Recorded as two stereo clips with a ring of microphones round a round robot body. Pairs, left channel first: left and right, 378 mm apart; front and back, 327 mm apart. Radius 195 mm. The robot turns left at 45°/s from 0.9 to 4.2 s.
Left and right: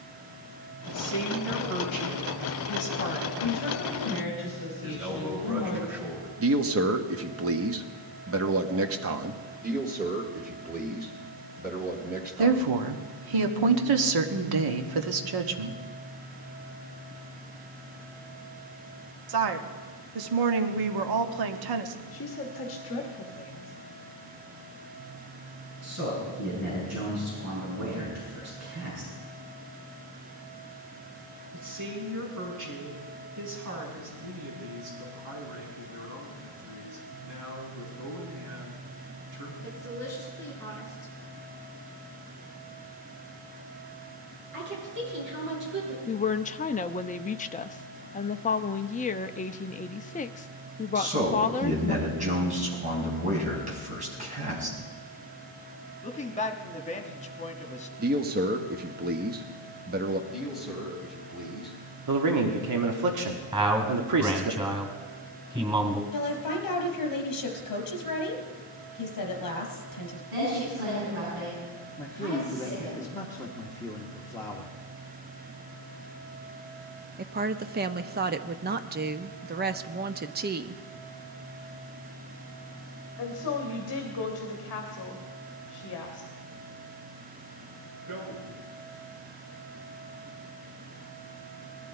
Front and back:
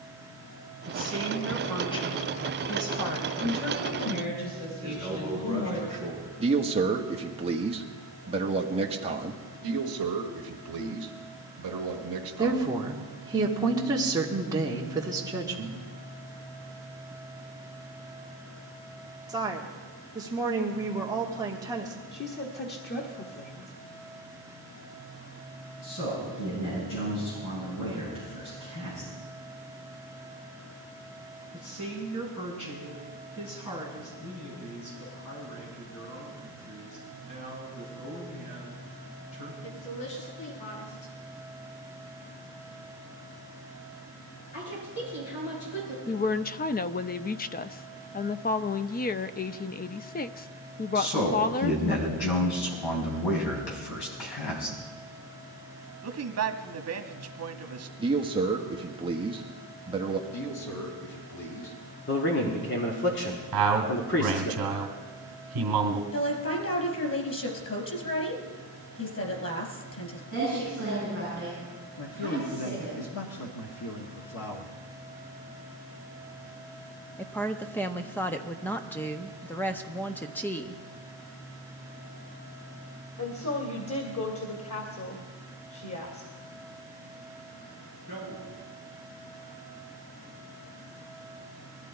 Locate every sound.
0.9 s a woman speaking: 120° left, 4 m; by 3.3 s 15° left, 4 m
3.4 s a woman speaking: 65° left, 4.5 m; by 5.8 s 30° left, 4.5 m
4.8 s a man speaking: 45° right, 6.5 m
6.4 s a man speaking: 115° right, 1.1 m
9.6 s a man speaking: 170° right, 1.6 m
12.4 s a woman speaking: 100° right, 1.4 m
19.3 s a woman speaking: 100° right, 1.2 m
22.1 s a woman speaking: 50° left, 1.6 m
25.8 s a man speaking: 40° right, 7 m
31.5 s a woman speaking: 45° right, 8 m
34.2 s a man speaking: 50° right, 8 m
39.6 s a woman speaking: 10° left, 6.5 m
44.5 s a woman speaking: 30° right, 9 m
46.1 s a woman speaking: 35° left, 0.6 m
51.0 s a man speaking: 20° right, 4.5 m
56.0 s a man speaking: 155° left, 1.3 m
58.0 s a man speaking: 120° right, 1.0 m
60.3 s a man speaking: straight ahead, 4.5 m
62.1 s a man speaking: 55° right, 1.5 m
63.5 s a man speaking: 170° right, 2 m
66.1 s a woman speaking: 45° left, 3.5 m
70.3 s a woman speaking: 70° right, 9 m
72.0 s a man speaking: 10° left, 1.5 m
77.2 s a woman speaking: 75° right, 0.6 m
83.2 s a woman speaking: 35° left, 2.5 m
88.1 s a man speaking: 50° right, 9 m